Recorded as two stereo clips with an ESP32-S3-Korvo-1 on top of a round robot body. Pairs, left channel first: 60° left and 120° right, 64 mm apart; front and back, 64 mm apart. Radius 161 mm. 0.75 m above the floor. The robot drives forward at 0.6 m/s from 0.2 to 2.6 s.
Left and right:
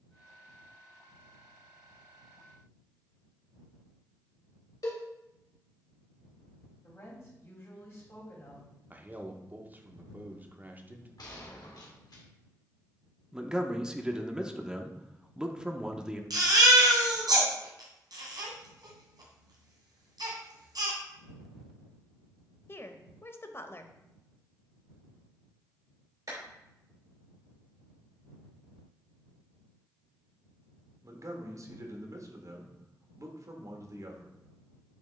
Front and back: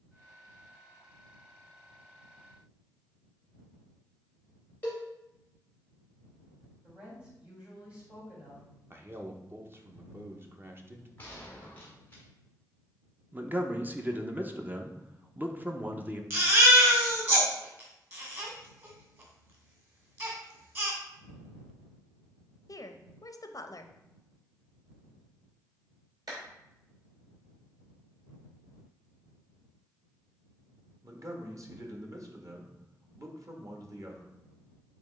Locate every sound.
4.8 s a cowbell: 65° left, 2.5 m
6.8 s a woman speaking: 105° left, 2.5 m
8.9 s a man speaking: 165° right, 1.2 m
11.2 s a gunshot: 65° left, 1.7 m
13.3 s a man speaking: 175° left, 1.0 m
16.3 s a baby crying: 130° right, 2 m
22.7 s a woman speaking: 15° left, 0.8 m
26.3 s a clap: 155° right, 3.5 m
31.0 s a man speaking: 150° right, 1.6 m